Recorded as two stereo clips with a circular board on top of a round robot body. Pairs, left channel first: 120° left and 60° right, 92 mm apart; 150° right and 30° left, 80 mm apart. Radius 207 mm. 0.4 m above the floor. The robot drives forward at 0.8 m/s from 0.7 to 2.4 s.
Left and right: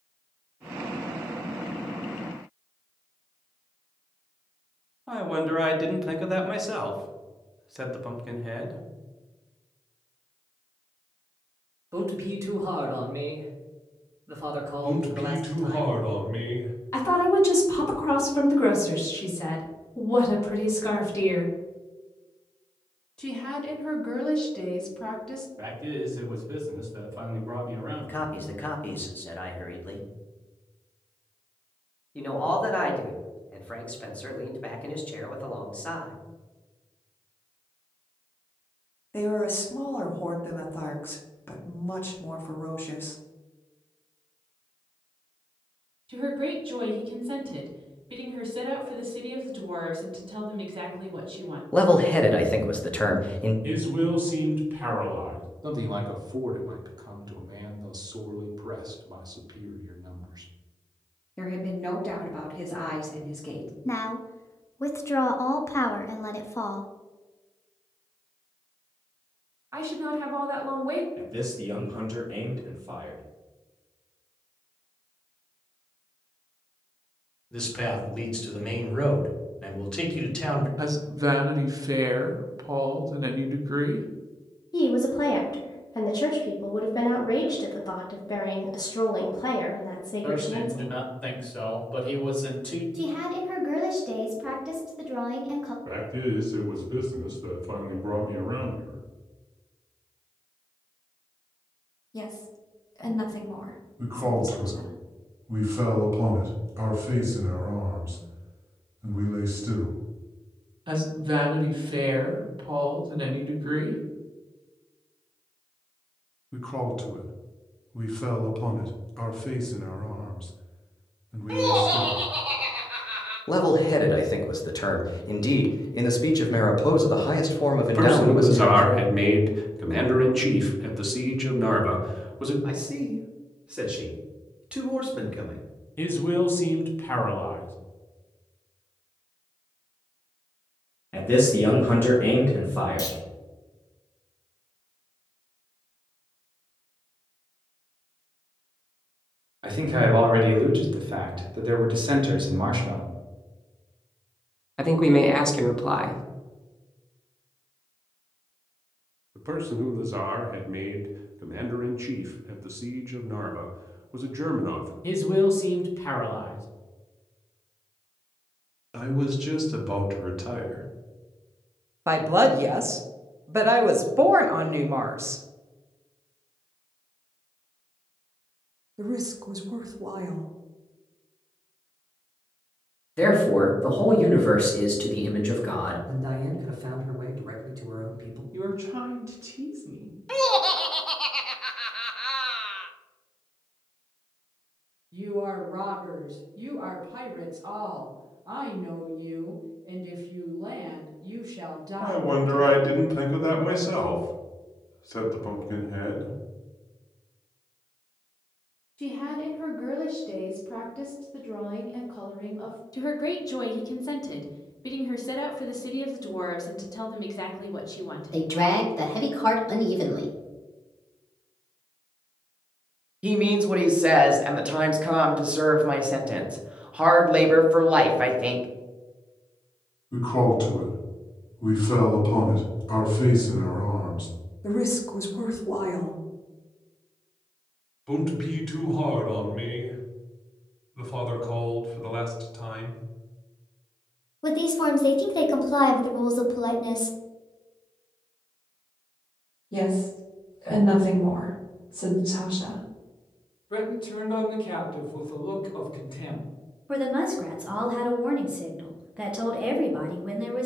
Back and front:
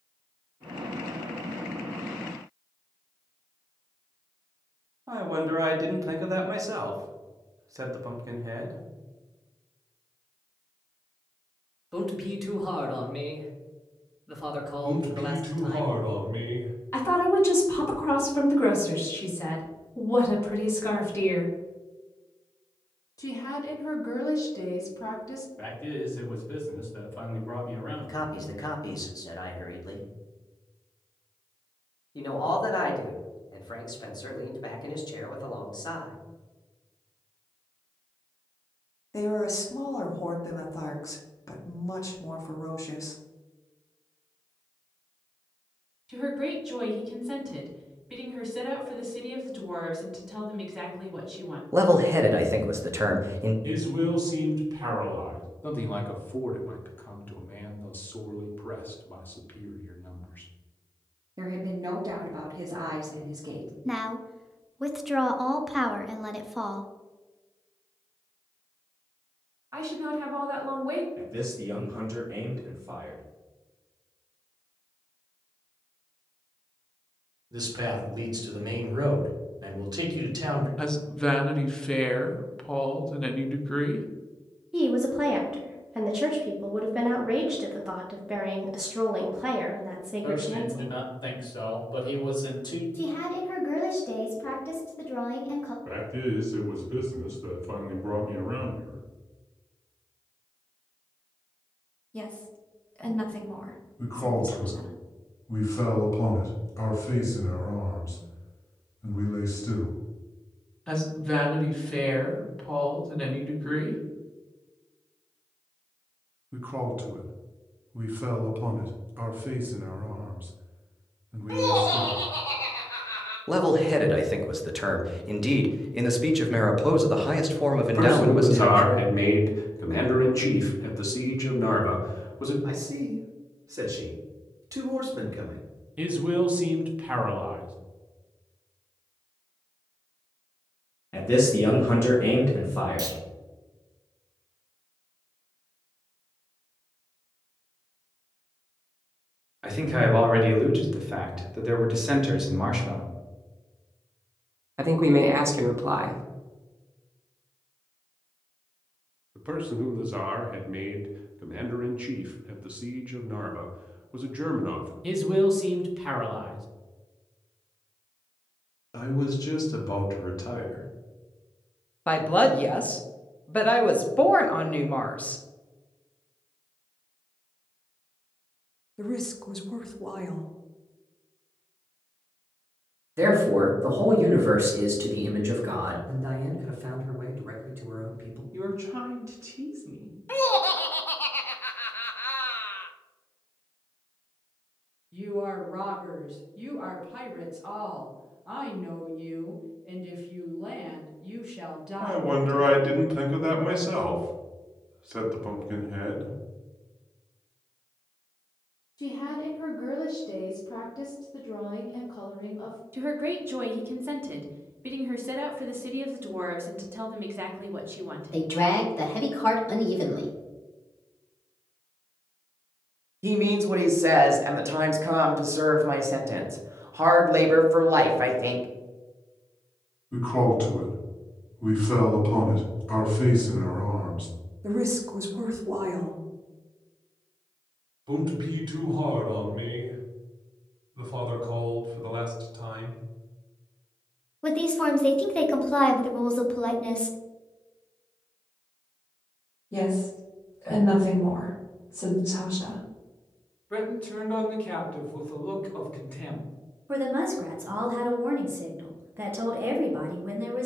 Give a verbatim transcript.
I wonder I didn't think of that myself, said the Pumpkinhead. Don't be too hard on me, the father called for the last time. Don't be too hard on me. I thought I would just pop across from the grocer's, she said. What a pretty scarf, dear. She had in her girlish days practiced. Fact is, it was business that finally brought me around. The copies, the copies, said I hurriedly. You know all that I do, and Frank Spencer leaned back in his chair with a long sigh. They are a smaller horde than the Tharks, but much more ferocious. To her great joy, he consented, bidding her set out for the city of the dwarves and to tell them exactly what she wanted. Level-headed, I think, was the term. In His will seemed paralyzed. Something like a fort it might become to a man thus sorely pressed by superior numbers. There had been no doubt about his eyes and his gait. Now, withdraw all power and let it fall. I should not have all that long wait. At this, the young hunter aimed and fired. This path leads to the main road and will take you to town. Has Vanity Fair palled in any degree? He was a play actor, and the church people would have been outraged at the thought of burying a strolling player in that sacred chancel. Did not think so, but he wasn't too. She had in her girlish days practiced the drawing and coloring. Fact is, it was business that finally brought me around here. Yes, and nothing more. The cross was on. We fell upon it, our face in our arms, and we lay still. Has Vanity Fair palled in any degree? We crawled to it. We fell upon it, our face in our arms, and we lay still. Level-headed, I think, was the term. Indeed, in the speech of Mariposa, the highest form of endowment was... The Tsar had made commander-in-chief at the siege of Narva. Was it... I see, said she. Two horsemen coming. His will seemed paralyzed. At this, the young hunter aimed and fired. I think I have already alluded to the fact that there were dissenters in Marshville. I think we may ask in reply. The person whom the Tsar had made commander-in-chief at the siege of Narva was a German officer. His will seemed paralyzed. I was just about to retire. By blood, yes, but I was born on New Mars. The risk was worthwhile. Therefore, the whole universe is to the image of God. And Diane could have found her way directly to her own people. You are trying to tease me. You are robbers. You are pirates all. I know you, and if you land, you shall die. I wonder I didn't think of that myself, said the Pumpkinhead. She had in her girlish days practiced the drawing and coloring of... To her great joy, he consented, bidding her set out for the city of the dwarves and to tell them exactly what she wanted. They dragged the heavy cart unevenly. He means what he says, and the time's come to serve my sentence. Hard labor for life, I think. We crawled to it. We fell upon it, our face in our arms. The risk was worthwhile. Don't be too hard on me, the father called for the last time. With these forms, they think they comply with the rules of politeness. Yes, and nothing more, said Natasha. Breton turned on the captive with a look of contempt. For the muskrats all had a warning signal that told everybody when there was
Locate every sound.
5.1 s a man speaking: 25° left, 1.1 m
11.9 s a man speaking: 55° right, 1.6 m
14.8 s a man speaking: 30° left, 1.8 m
16.9 s a woman speaking: 165° left, 1.8 m
23.2 s a woman speaking: 160° right, 1.7 m
25.6 s a man speaking: 95° right, 1.4 m
28.0 s a man speaking: 175° right, 1.2 m
32.1 s a man speaking: 165° right, 1.3 m
39.1 s a woman speaking: straight behind, 1.1 m
46.1 s a woman speaking: 55° right, 2.0 m
51.7 s a man speaking: 55° left, 0.9 m
53.6 s a man speaking: 5° left, 1.6 m
55.6 s a man speaking: 90° right, 1.2 m
61.4 s a woman speaking: 40° left, 1.1 m
63.9 s a woman speaking: 115° left, 0.8 m
69.7 s a woman speaking: 5° right, 1.8 m
71.2 s a man speaking: 15° right, 1.8 m
77.5 s a man speaking: 40° left, 1.5 m
80.8 s a woman speaking: 75° right, 0.8 m
84.7 s a woman speaking: 110° left, 1.0 m
90.2 s a man speaking: 165° right, 2 m
92.9 s a woman speaking: 135° right, 1.3 m
95.8 s a man speaking: 20° right, 1.5 m
102.1 s a woman speaking: 145° left, 1.4 m
104.0 s a man speaking: 115° right, 1.6 m
110.9 s a woman speaking: 70° right, 1.7 m
116.5 s a man speaking: 45° left, 1.0 m
121.5 s laughter: 130° right, 1.5 m
123.5 s a man speaking: 115° left, 1.0 m
127.8 s a man speaking: 150° right, 1.5 m
132.6 s a man speaking: 15° left, 1.7 m
136.0 s a man speaking: 85° left, 1.1 m
141.1 s a man speaking: 175° left, 1.3 m
143.0 s a clunk: 70° left, 0.8 m
149.6 s a man speaking: 50° right, 1.4 m
154.8 s a man speaking: 45° left, 0.8 m
159.3 s a man speaking: 30° right, 0.8 m
165.0 s a man speaking: 110° left, 1.0 m
168.9 s a man speaking: 145° right, 1.1 m
172.1 s a woman speaking: 95° right, 0.8 m
179.0 s a woman speaking: 65° right, 0.8 m
183.2 s a man speaking: 55° left, 1.5 m
186.1 s a man speaking: 25° right, 1.5 m
188.5 s a woman speaking: 10° right, 1.8 m
190.3 s laughter: 165° right, 0.8 m
195.1 s a woman speaking: 50° right, 1.2 m
202.0 s a man speaking: 105° left, 1.6 m
209.0 s a woman speaking: 165° right, 1.1 m
212.9 s a woman speaking: 85° left, 1.2 m
218.3 s a woman speaking: 165° left, 2 m
223.2 s a woman speaking: 10° left, 1.0 m
230.1 s a man speaking: 145° left, 2.0 m
234.6 s a woman speaking: 70° left, 1.3 m
238.1 s a man speaking: 35° left, 1.8 m
244.4 s a woman speaking: 140° left, 1.0 m
249.7 s a woman speaking: 155° left, 2.0 m
253.7 s a man speaking: 140° left, 1.7 m
256.9 s a woman speaking: 10° left, 1.1 m